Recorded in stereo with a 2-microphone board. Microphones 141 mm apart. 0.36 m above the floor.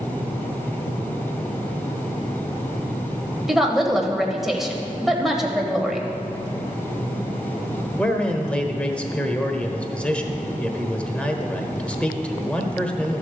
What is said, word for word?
She got little of her reputation, but much of her glory. Wherein lay the great superiority of his position, if he was denied the right to speak to the one person in the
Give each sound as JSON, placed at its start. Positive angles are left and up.
{"t": 3.5, "sound": "a woman speaking", "side_deg": 0, "distance_m": 1.3}
{"t": 8.0, "sound": "a man speaking", "side_deg": 10, "distance_m": 0.9}